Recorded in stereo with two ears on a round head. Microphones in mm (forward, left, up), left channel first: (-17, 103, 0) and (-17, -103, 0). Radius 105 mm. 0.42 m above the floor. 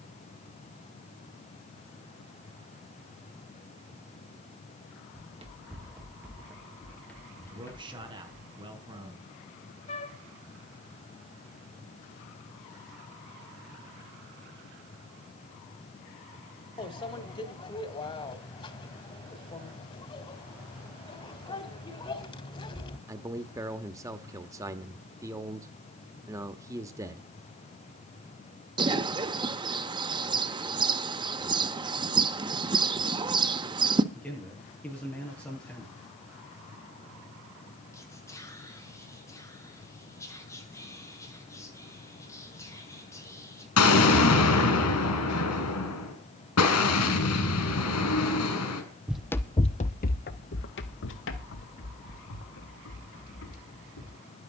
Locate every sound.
5.1 s running footsteps: 30° right (ahead or behind), 3 m; by 8.5 s 20° left (ahead or behind), 5 m
7.5 s a man speaking: 20° right (ahead or behind), 4.5 m
9.9 s a flute: 30° left (ahead or behind), 1.6 m
16.8 s a microwave: 20° left (ahead or behind), 1.1 m
23.1 s a man speaking: 15° right (ahead or behind), 0.9 m
28.8 s a bird: 20° right (ahead or behind), 0.7 m
34.1 s a man speaking: 5° left (ahead or behind), 9.5 m
37.9 s whispering: 15° left (ahead or behind), 6.5 m
43.8 s an explosion: 70° left (ahead or behind), 4.5 m
49.1 s running footsteps: 5° right (ahead or behind), 0.8 m; by 54.1 s 70° left (ahead or behind), 4.5 m